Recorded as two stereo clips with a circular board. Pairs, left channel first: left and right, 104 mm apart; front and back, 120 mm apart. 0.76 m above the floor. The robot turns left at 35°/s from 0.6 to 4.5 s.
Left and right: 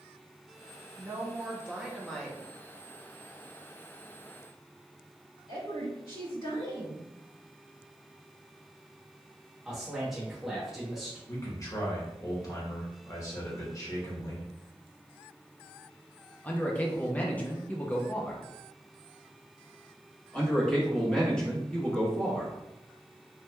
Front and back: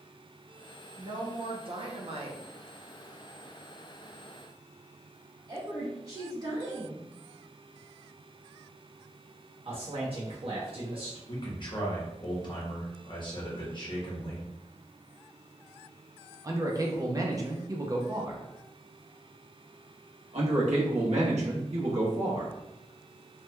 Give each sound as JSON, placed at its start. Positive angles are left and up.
{"t": 1.0, "sound": "a woman speaking", "azimuth_deg": -140, "distance_m": 0.6}
{"t": 5.5, "sound": "a woman speaking", "azimuth_deg": 125, "distance_m": 1.8}
{"t": 9.7, "sound": "a man speaking", "azimuth_deg": -175, "distance_m": 0.8}
{"t": 11.3, "sound": "a man speaking", "azimuth_deg": 40, "distance_m": 1.0}
{"t": 16.4, "sound": "a man speaking", "azimuth_deg": 150, "distance_m": 0.5}
{"t": 20.3, "sound": "a man speaking", "azimuth_deg": 175, "distance_m": 1.2}